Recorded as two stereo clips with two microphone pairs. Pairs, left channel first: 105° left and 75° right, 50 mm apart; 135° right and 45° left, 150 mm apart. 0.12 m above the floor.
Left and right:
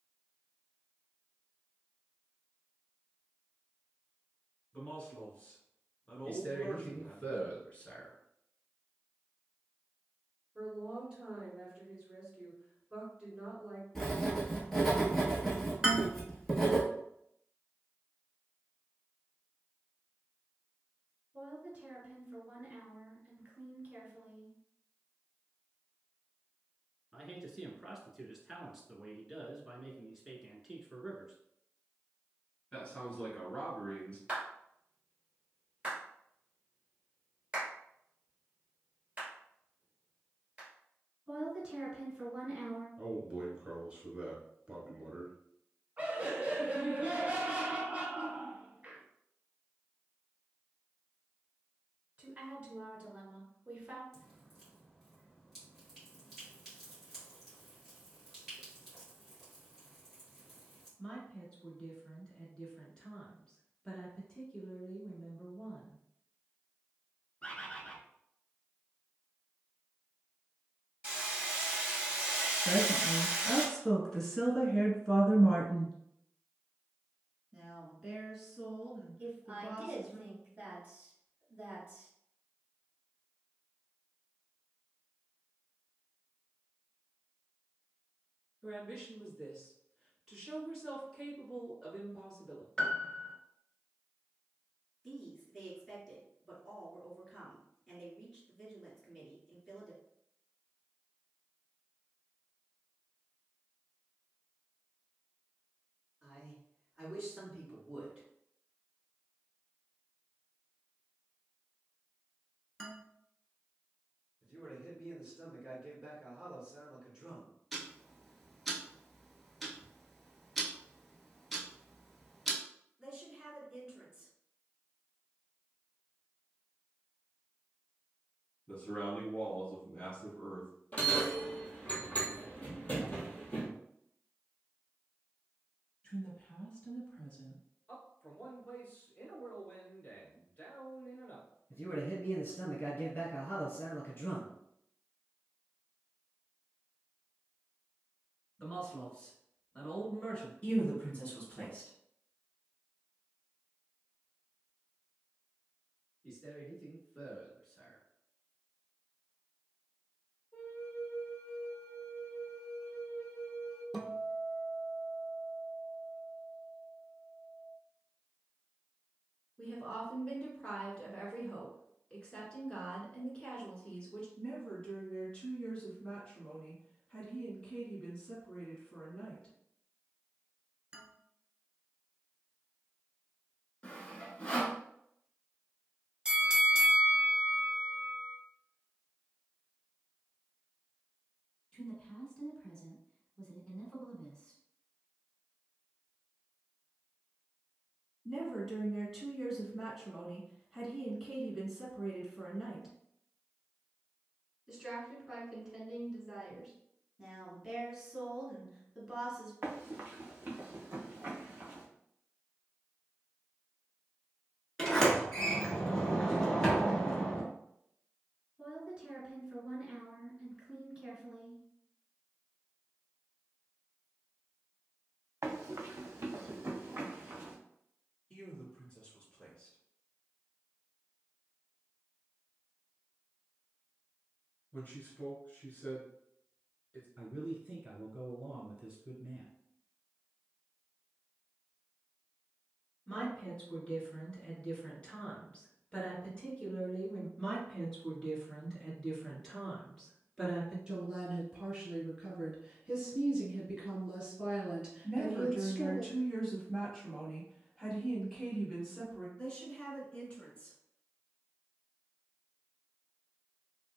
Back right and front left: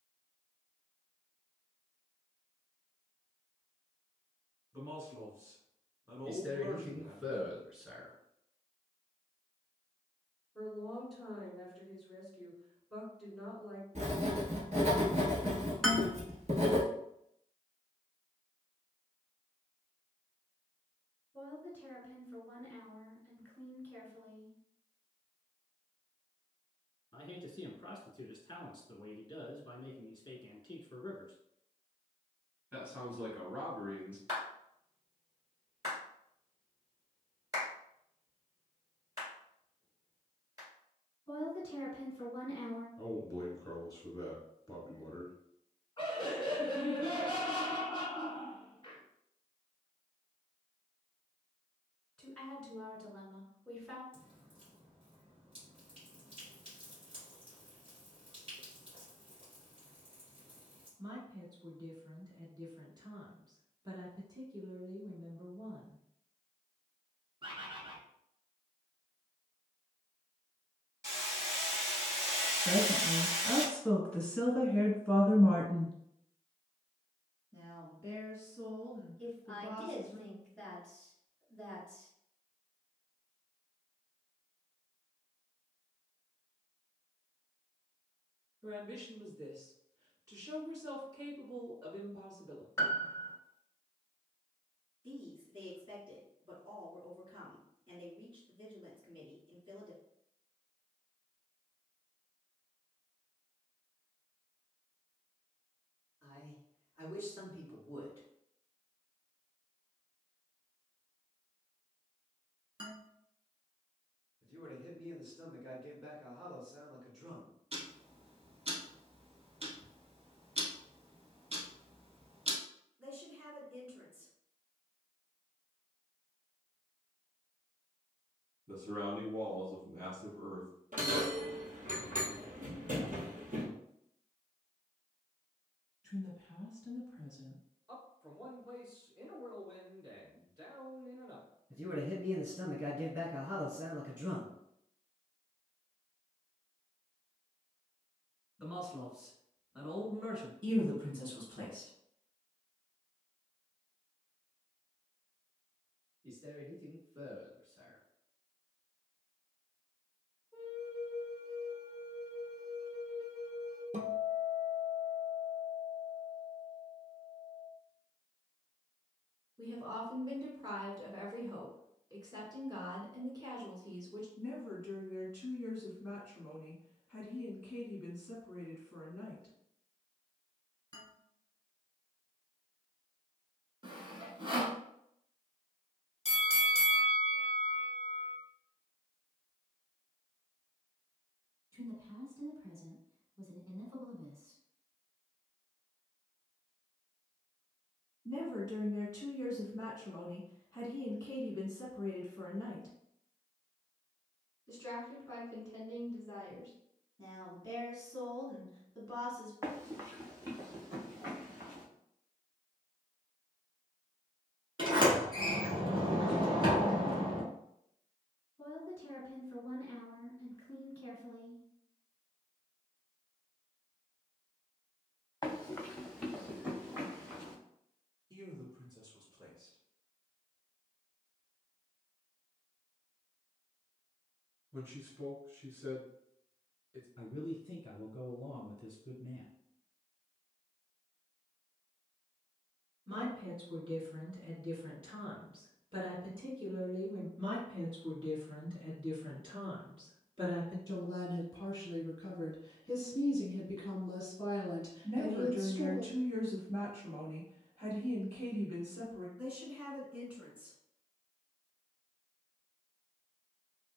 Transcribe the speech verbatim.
Is there anything further, sir? For a long time after his rescue, Buck did not like Boil the terrapin for one hour and clean carefully. I hate to see him prostitute his talents the way he does by making these fake antiques for Rivers. That sounds like a robbery. And... Boil the terrapin for one hour. I won't blame Carlos for that, Bobby muttered. To add to our dilemma, we found... My pets were different at different times, but I particularly remember one. Presently, out spoke the silver-haired Father Martin. Now, bare soul and if I did think that, that... Her ambition was this, to show herself capable of impossibility. These they expected, but all were overcome, and they reached the Vigilance Committee in Philadelphia. I, I wish some people would. If you were to hit me in the stomach, I'd give back a hollow sound like a drum. They should have an entrance. The surrounding wall is of massive earth. Between the past and the present. Up from one place in a whirlwind and down in another. If you were to hit me in the stomach, I'd give back a hollow sound like a drum. The Maslovs, an old merchant. Here the princess was placed. Is there anything further, sir? We have often been deprived of every hope, except in God and the casualties which... Never during their two years of matrimony had he and Katie been separated for a night. Between the past and the present was an ineffable abyss. Never during their two years of matrimony had he and Katie been separated for a night. Distracted by contending desires. Now, bare soul and the boss is... Boil the terrapin for one hour and clean carefully. Here the princess was placed. When she spoke, she said, it's, I really think I will go along with this good man. My pets were different at different times, but I particularly rem my pets were different at different times. But I Jolan had partially recovered. His sneezing had become less violent. Never during their two years of matrimony had he and Katie been separated. They should have an entrance.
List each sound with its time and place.
4.7 s a man speaking: 90° left, 1.2 m
6.2 s a man speaking: 120° left, 1.7 m
10.6 s a woman speaking: 50° right, 1.4 m
13.9 s writing: 25° left, 1.0 m
15.8 s a man speaking: 50° right, 1.2 m
21.3 s a woman speaking: 65° right, 1.3 m
27.1 s a man speaking: 150° right, 1.2 m
32.7 s a man speaking: 105° left, 1.6 m
34.3 s a clap: 15° right, 1.8 m
41.3 s a woman speaking: 115° right, 1.5 m
43.0 s a man speaking: 105° right, 1.2 m
46.0 s laughter: 110° right, 1.3 m
52.2 s a woman speaking: 55° right, 1.4 m
54.1 s dripping: 15° left, 2.0 m
61.0 s a woman speaking: 50° left, 1.1 m
67.4 s a bird: 55° left, 0.7 m
71.0 s hammering: 20° right, 1.9 m
72.7 s a woman speaking: 165° left, 1.0 m
77.5 s a woman speaking: 160° right, 1.4 m
79.2 s a woman speaking: 55° right, 1.4 m
88.6 s a woman speaking: 10° left, 1.7 m
92.8 s a piano: 170° left, 0.5 m
95.0 s a woman speaking: 20° left, 1.8 m
106.2 s a man speaking: 5° right, 1.8 m
112.8 s a man speaking: 30° left, 1.3 m
114.4 s a man speaking: 40° right, 1.7 m
117.7 s ticking: 20° left, 0.8 m
123.0 s a woman speaking: 20° right, 1.6 m
128.7 s a man speaking: 40° left, 1.9 m
130.9 s a bell: 45° left, 1.1 m
136.0 s a woman speaking: 130° left, 1.2 m
137.9 s a man speaking: 80° left, 1.3 m
141.7 s a man speaking: 110° left, 1.5 m
148.6 s a man speaking: 120° left, 1.1 m
150.6 s a man speaking: 65° left, 1.8 m
156.2 s a man speaking: 40° left, 1.2 m
160.5 s a flute: 90° left, 1.1 m
163.9 s a guitar: 20° left, 0.6 m
169.6 s a woman speaking: 60° left, 1.3 m
174.4 s a woman speaking: 135° left, 1.5 m
180.9 s a man speaking: 115° right, 1.2 m
183.8 s sawing: 55° left, 0.8 m
186.2 s a bell: 135° right, 0.7 m
191.7 s a woman speaking: 65° left, 1.1 m
198.2 s a woman speaking: 150° right, 1.2 m
204.7 s a woman speaking: 130° right, 1.3 m
207.2 s a woman speaking: 125° right, 1.3 m
209.6 s running footsteps: 25° right, 0.9 m; by 211.8 s 20° right, 2 m
214.8 s a sliding door: 30° left, 1.1 m
218.6 s a woman speaking: 100° right, 1.8 m
225.4 s running footsteps: 75° right, 0.9 m; by 227.6 s 20° right, 1.7 m
228.3 s a man speaking: 55° left, 1.4 m
234.7 s a man speaking: 105° left, 1.3 m
237.2 s a man speaking: 130° right, 1.2 m
243.1 s a woman speaking: 50° left, 1.8 m
247.4 s a woman speaking: 20° left, 1.7 m
250.9 s a woman speaking: 115° right, 1.4 m
255.0 s a woman speaking: 15° left, 1.9 m
259.4 s a woman speaking: 110° left, 1.2 m